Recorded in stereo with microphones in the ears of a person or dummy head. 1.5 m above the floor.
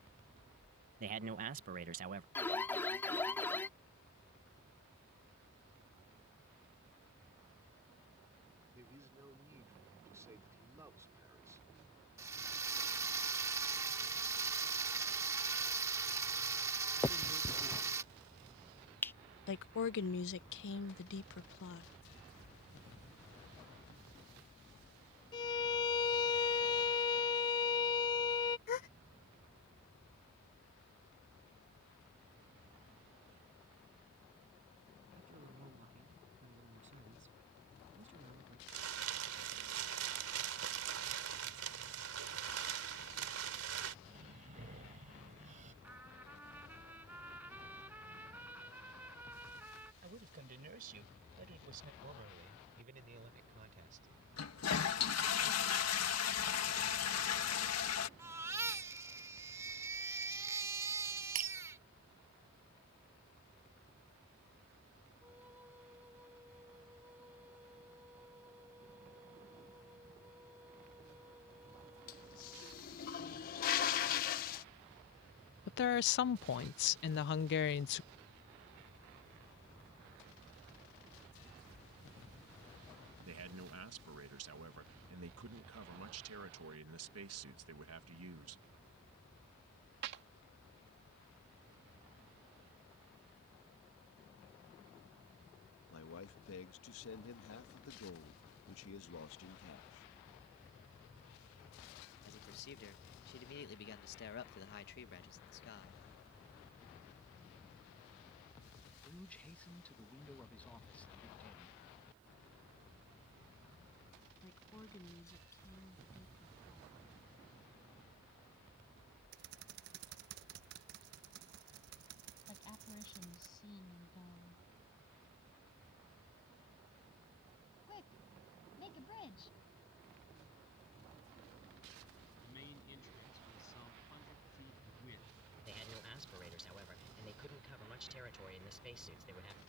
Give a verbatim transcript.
They had no aspirators, however. There is no need for you to say that he loves Paris. Like organ music came the deep reply. I would have come to nurse you, but it was not normally, even in the Olympic contest. But there are some points in the Hungarian aspirators, however, and they couldn't cover much territory in the spacesuits they would have to use. My wife begs to send him half of the gold, which he has lost in cash. As he perceived her, she'd immediately begun to stare up through the high tree branches in the sky. Scrooge hastened to the window of his office and looked in. Like organ music came the deep reply. Like apparitions seen in dawn. Quick! Make a bridge! The main entrance was some hundred feet in width. They had no aspirators, however, and they couldn't cover much territory in the spacesuits they would have.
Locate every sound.
1.0 s a man speaking: 45° right (ahead or behind)
2.4 s an alarm: 15° left (ahead or behind)
8.8 s a man speaking: 20° right (ahead or behind)
12.2 s a drill: 15° right (ahead or behind)
17.0 s a finger snap: 5° left (ahead or behind)
19.5 s a woman speaking: 75° left (ahead or behind)
25.3 s a violin: 30° left (ahead or behind)
28.7 s a gasp: 45° left (ahead or behind)
35.1 s a man speaking: 45° right (ahead or behind)
38.7 s crumpling: 85° right
44.0 s breathing: 45° right (ahead or behind)
45.8 s a trumpet: 5° right (ahead or behind)
50.0 s a man speaking: 50° right (ahead or behind)
52.0 s a man speaking: 45° right (ahead or behind)
54.4 s a toilet flushing: 80° left
58.2 s a baby crying: 15° right (ahead or behind)
61.4 s breaking glass: 50° right (ahead or behind)
65.2 s a flute: 10° right (ahead or behind)
72.1 s a toilet flushing: 55° left (ahead or behind)
75.7 s a woman speaking: 65° left (ahead or behind)
83.2 s a man speaking: 85° right
90.0 s a clap: 60° right (ahead or behind)
95.9 s a man speaking: 70° left (ahead or behind)
102.2 s a man speaking: 65° left (ahead or behind)
109.0 s a man speaking: 5° left (ahead or behind)
114.4 s a woman speaking: 20° left (ahead or behind)
119.3 s typing on a keyboard: 55° right (ahead or behind)
122.5 s a woman speaking: 25° left (ahead or behind)
127.9 s a woman speaking: 30° left (ahead or behind)
132.4 s a man speaking: 20° left (ahead or behind)
135.7 s a man speaking: centre (ahead or behind)